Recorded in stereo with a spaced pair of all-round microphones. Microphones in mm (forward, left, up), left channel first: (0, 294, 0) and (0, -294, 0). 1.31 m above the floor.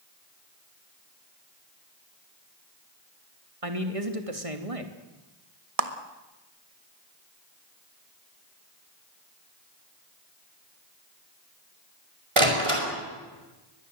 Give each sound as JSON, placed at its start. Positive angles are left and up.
{"t": 3.6, "sound": "a man speaking", "side_deg": -70, "distance_m": 2.5}
{"t": 5.8, "sound": "a clap", "side_deg": -85, "distance_m": 1.8}
{"t": 12.4, "sound": "a door slam", "side_deg": -60, "distance_m": 5.0}